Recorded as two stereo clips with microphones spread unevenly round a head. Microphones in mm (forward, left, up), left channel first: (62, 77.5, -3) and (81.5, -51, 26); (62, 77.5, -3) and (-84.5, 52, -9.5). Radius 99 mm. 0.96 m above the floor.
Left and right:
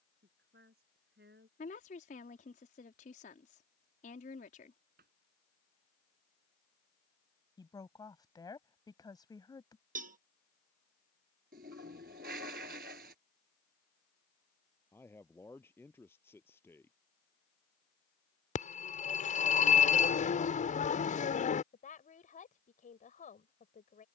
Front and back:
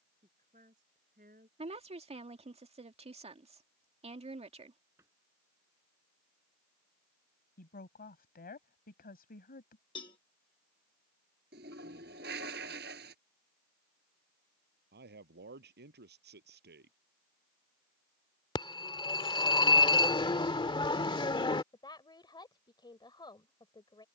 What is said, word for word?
My master's family consisted of two sons, Andrew and Richard. He broke off there because we heard the... I have large interests at stake. But that rude hut became the home of the great...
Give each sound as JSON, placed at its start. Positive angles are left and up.
{"t": 0.2, "sound": "a woman speaking", "azimuth_deg": -110}
{"t": 1.6, "sound": "a woman speaking", "azimuth_deg": 140}
{"t": 5.0, "sound": "a cupboard door", "azimuth_deg": -90}
{"t": 7.6, "sound": "a woman speaking", "azimuth_deg": 35}
{"t": 9.9, "sound": "a cowbell", "azimuth_deg": -60}
{"t": 11.5, "sound": "a toilet flushing", "azimuth_deg": -125}
{"t": 14.9, "sound": "a man speaking", "azimuth_deg": 180}
{"t": 18.6, "sound": "a phone ringing", "azimuth_deg": 70}
{"t": 21.7, "sound": "a woman speaking", "azimuth_deg": 70}